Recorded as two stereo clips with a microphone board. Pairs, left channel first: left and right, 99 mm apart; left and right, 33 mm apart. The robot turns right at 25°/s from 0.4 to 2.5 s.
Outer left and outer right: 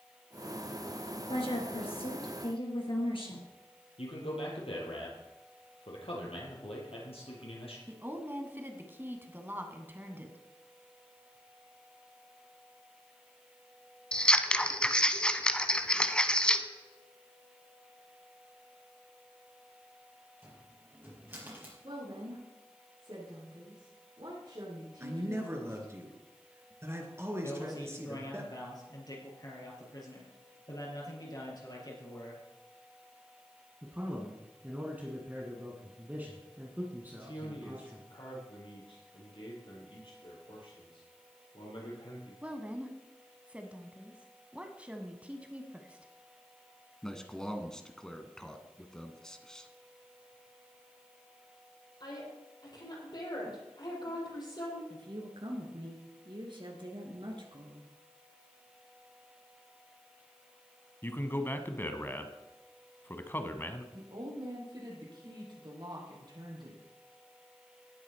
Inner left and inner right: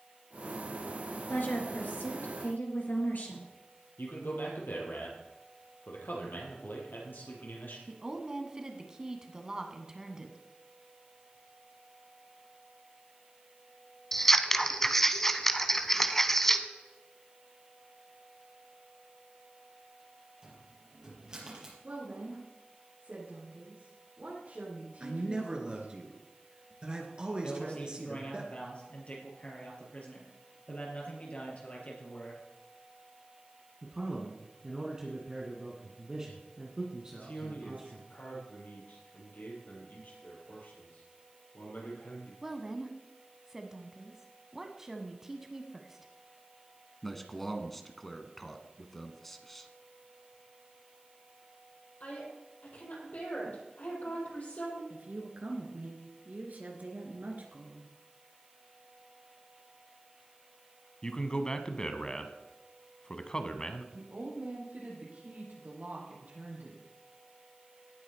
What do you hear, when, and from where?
1.2 s a woman speaking: 75° left, 3.5 m; by 3.5 s 110° left, 3.5 m
4.0 s a man speaking: 70° left (ahead or behind), 4.5 m
7.9 s a woman speaking: 20° right (ahead or behind), 1.6 m
14.1 s scissors: 10° left (ahead or behind), 0.7 m
20.4 s a cupboard door: 25° right (ahead or behind), 5 m
21.8 s a woman speaking: 50° right (ahead or behind), 7 m
25.0 s a man speaking: 25° right (ahead or behind), 3 m
27.4 s a man speaking: 40° left (ahead or behind), 4.5 m
33.8 s a man speaking: 20° right (ahead or behind), 1.8 m
37.1 s a man speaking: 60° left (ahead or behind), 5 m
42.4 s a woman speaking: 15° right (ahead or behind), 1.0 m
47.0 s a man speaking: 5° left (ahead or behind), 1.4 m
52.0 s a woman speaking: 50° left (ahead or behind), 6 m
54.9 s a woman speaking: 55° right (ahead or behind), 2.5 m
61.0 s a man speaking: 25° left (ahead or behind), 1.0 m
63.9 s a woman speaking: 50° right (ahead or behind), 6 m